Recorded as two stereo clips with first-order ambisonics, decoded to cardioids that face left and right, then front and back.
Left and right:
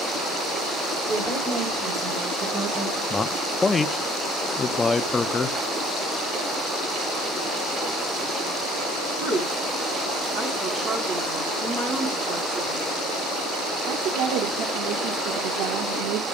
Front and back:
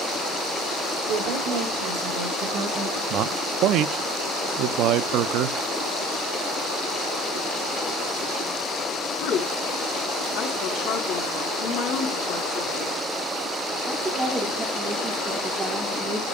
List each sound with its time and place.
1.1 s a woman speaking: 155° right, 3.5 m; by 3.0 s 130° right, 4.5 m
3.1 s a man speaking: 165° left, 0.7 m
9.2 s a woman speaking: 40° right, 7 m
13.9 s a woman speaking: 100° right, 1.6 m